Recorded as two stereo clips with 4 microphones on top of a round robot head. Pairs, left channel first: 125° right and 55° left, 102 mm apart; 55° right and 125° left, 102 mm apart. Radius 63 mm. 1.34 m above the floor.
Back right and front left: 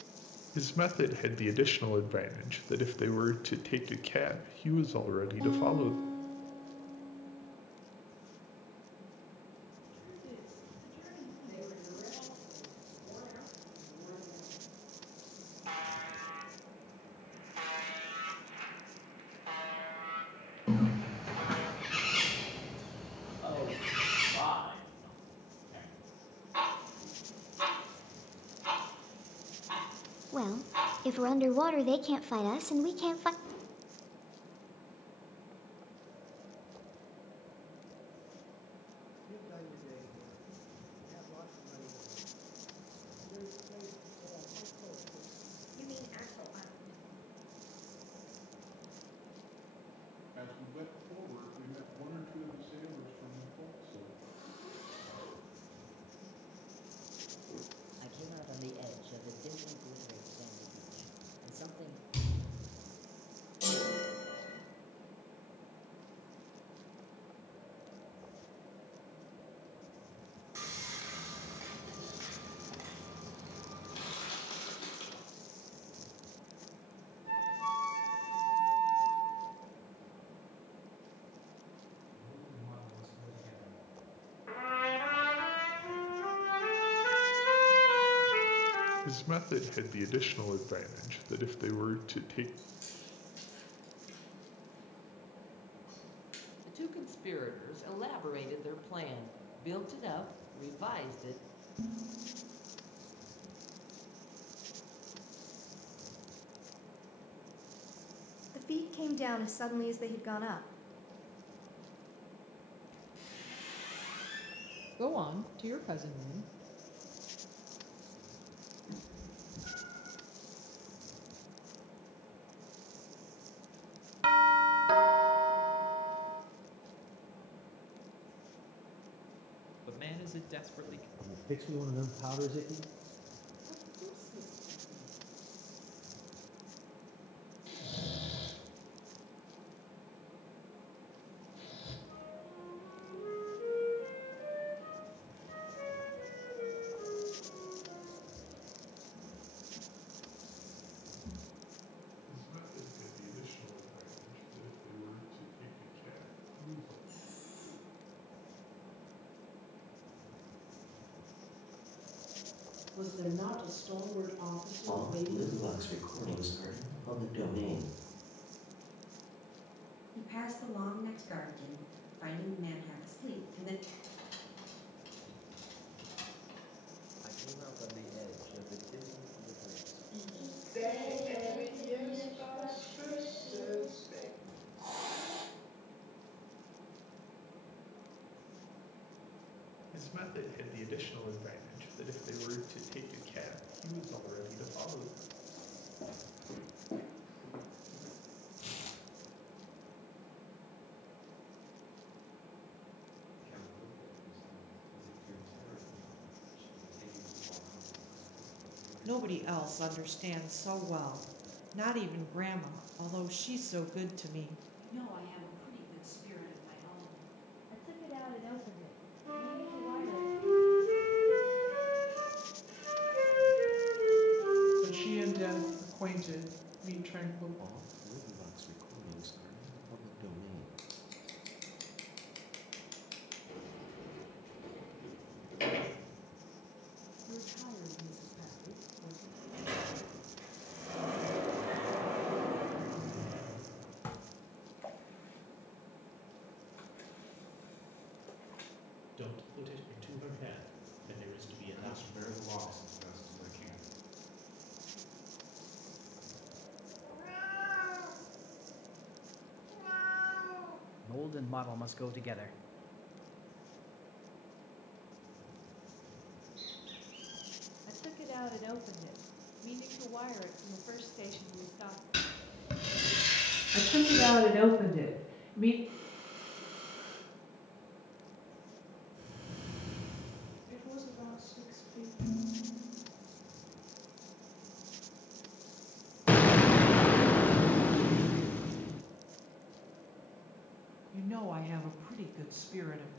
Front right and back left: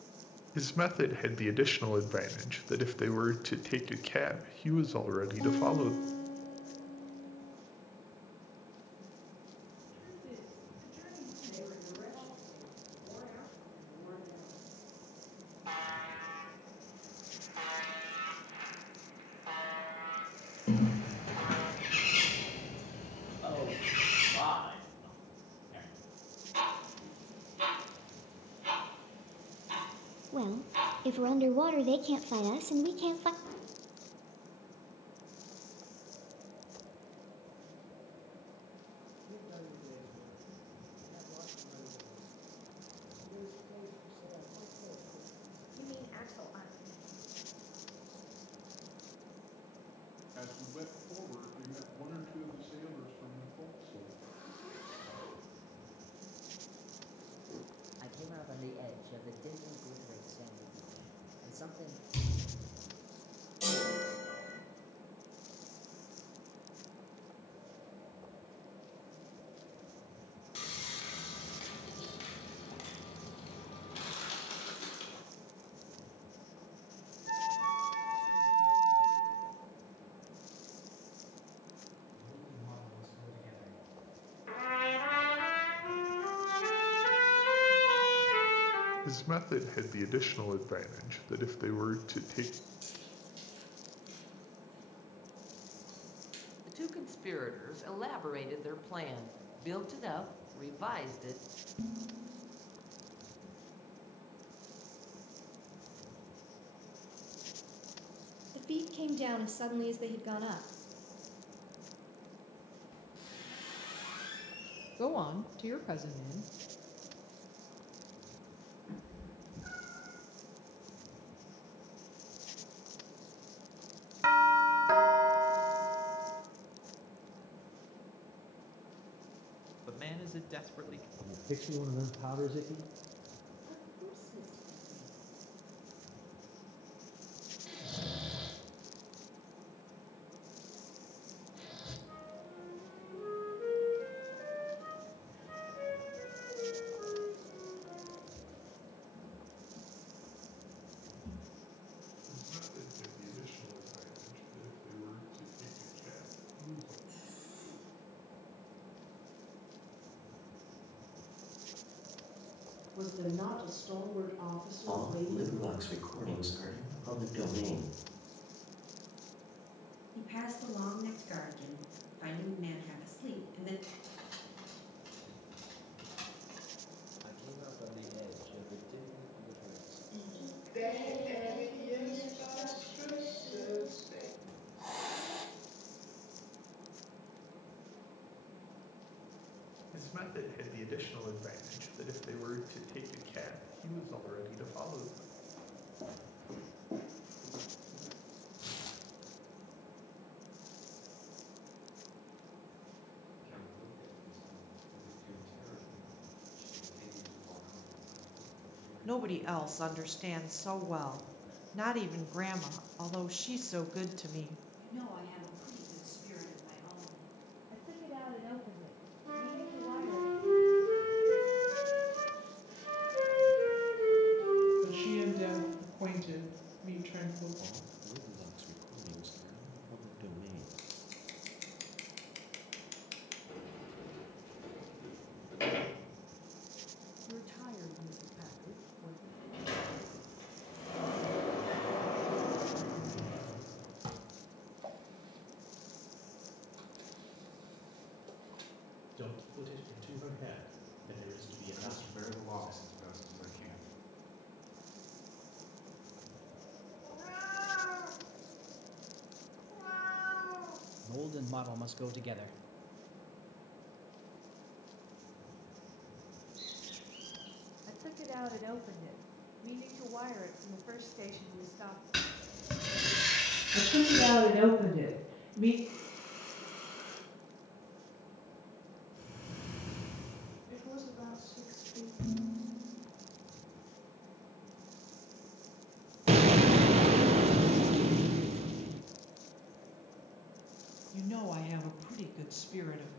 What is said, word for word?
His method had the additional advantage that if they were to take a cab, he was all ready to follow. Well, if we're underwater, they can't fight us, and we can't fight... You mean Atoll Island? As we went forward, we met one or two of the sailors from the forecastle. I came out on the edge of the dimly glittering sandy beach, and something... His method had the additional advantage that if they were to take... The two conspirators elaborated their plan, built it up, revised it. The beat came down as suddenly as they had gone up. Go on, to your cousin, then. But man, is it desperately... Can you fix me one of them powders, Icky? Was there not a stalwart officer All waiting? Livelock's recordings are in public domain. He passed along next garden, finding the man half asleep, and then... I came out on the edge of the dimly His method had the additional advantage that if they were to take a cab, he was all ready to follow them. Nobody else understands so well, not even Grandma, although she's so good to me. You know I have a pretty good spirit of my own. I took it out and opened it. Needed to wire it. But she and Death acquainted, me tranquil. All Livelock's recordings are in public domain. You're tired, Missus Patrick. Don't put it into her head that there is to be enough to bear the loss as best as I can. Mold and model must go together. I took it out and opened it, meaning to wire it from the first station we stopped at. I took it out and opened it, me. It was about six feet. You know I have a pretty good spirit of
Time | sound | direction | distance
0.6 | a man speaking | 140° right | 0.5 m
5.4 | a guitar | 5° left | 3 m
9.8 | a woman speaking | 160° right | 3 m
11.4 | a woman speaking | 110° right | 4.5 m
15.7 | a buzzer | 85° left | 1.5 m
20.7 | a bird | 40° right | 0.6 m
23.4 | a man speaking | 85° right | 3.5 m
26.5 | ticking | 125° left | 2.5 m
30.3 | a woman speaking | 140° left | 0.5 m
33.4 | a whoosh | 125° right | 2.5 m
39.3 | a man speaking | 165° left | 1.6 m
45.8 | a woman speaking | 110° right | 0.9 m
50.4 | a man speaking | 40° left | 2.5 m
54.2 | a zipper | 125° right | 1.1 m
58.0 | a man speaking | 70° left | 0.8 m
62.1 | a thud | 85° right | 4 m
63.6 | a chime | 140° right | 5.5 m
70.5 | sawing | 15° right | 1.1 m
73.9 | crushing | 90° right | 4 m
77.2 | a flute | 135° right | 5.5 m
82.2 | a man speaking | straight ahead | 3.5 m
84.5 | a trumpet | 60° right | 3 m
89.0 | a man speaking | 110° right | 0.6 m
92.6 | chewing | 165° left | 2 m
96.7 | a woman speaking | 140° right | 1.0 m
101.8 | dishes clattering | 105° left | 0.9 m
108.5 | a woman speaking | 165° left | 0.8 m
112.9 | a squeak | 100° right | 1.3 m
115.0 | a woman speaking | 5° left | 0.6 m
118.9 | a cat meowing | 145° right | 6 m
124.2 | a doorbell | 75° left | 0.8 m
129.9 | a man speaking | 130° right | 0.6 m
131.2 | a man speaking | 95° left | 0.7 m
133.7 | a woman speaking | 100° left | 3.5 m
137.7 | snoring | 145° right | 1.1 m
142.1 | a flute | 135° right | 2.5 m
148.3 | footsteps | 90° left | 1.7 m
152.3 | a man speaking | 170° right | 4.5 m
157.1 | a zipper | 150° right | 4 m
162.9 | a woman speaking | 80° left | 2.5 m
164.9 | a man speaking | 140° right | 6.5 m
170.2 | a woman speaking | 70° right | 2.5 m
173.8 | cutlery clinking | 150° right | 5.5 m
177.2 | a man speaking | 170° left | 1.6 m
180.1 | singing | 45° right | 1.5 m
184.4 | a hiss | 45° left | 1.3 m
189.9 | a man speaking | 125° right | 1.5 m
195.6 | footsteps | 145° right | 2.5 m
198.6 | tearing paper | 100° right | 0.7 m
203.4 | a man speaking | 145° right | 4.5 m
209.1 | a woman speaking | 40° left | 0.8 m
214.8 | a woman speaking | 100° right | 3 m
217.7 | a woman speaking | straight behind | 1.0 m
219.2 | a flute | 80° left | 2.5 m
224.8 | a woman speaking | 135° left | 1.8 m
227.6 | a man speaking | 105° left | 1.0 m
230.8 | scissors | 75° right | 1.0 m
233.5 | a sliding door | 115° right | 5 m
237.3 | a woman speaking | 155° right | 1.2 m
239.2 | a sliding door | 10° right | 1.3 m
244.0 | dishes clattering | 165° left | 0.5 m
249.2 | a man speaking | 75° left | 1.7 m
251.7 | a man speaking | 105° right | 2 m
257.0 | a cat meowing | 110° right | 1.1 m
261.0 | a man speaking | 165° left | 0.5 m
266.3 | a bird | 85° left | 2.5 m
267.9 | a woman speaking | 170° right | 1.0 m
272.1 | writing | 145° right | 1.4 m
273.7 | a woman speaking | 155° left | 2 m
275.9 | breathing | 15° left | 3.5 m
280.7 | a woman speaking | 110° right | 5 m
282.2 | dishes clattering | 165° right | 4.5 m
286.3 | an explosion | 160° left | 0.5 m
291.1 | a woman speaking | 20° right | 1.2 m